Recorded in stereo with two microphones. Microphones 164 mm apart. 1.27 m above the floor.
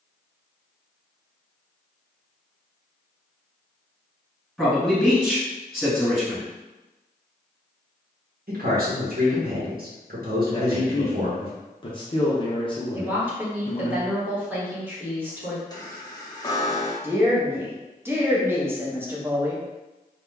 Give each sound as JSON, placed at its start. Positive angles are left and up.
{"t": 4.6, "sound": "a man speaking", "side_deg": -5, "distance_m": 1.5}
{"t": 8.5, "sound": "a man speaking", "side_deg": -65, "distance_m": 0.9}
{"t": 10.5, "sound": "a man speaking", "side_deg": 30, "distance_m": 0.6}
{"t": 12.9, "sound": "a woman speaking", "side_deg": -10, "distance_m": 1.1}
{"t": 15.7, "sound": "a chime", "side_deg": 25, "distance_m": 0.6}
{"t": 17.0, "sound": "a woman speaking", "side_deg": -15, "distance_m": 0.6}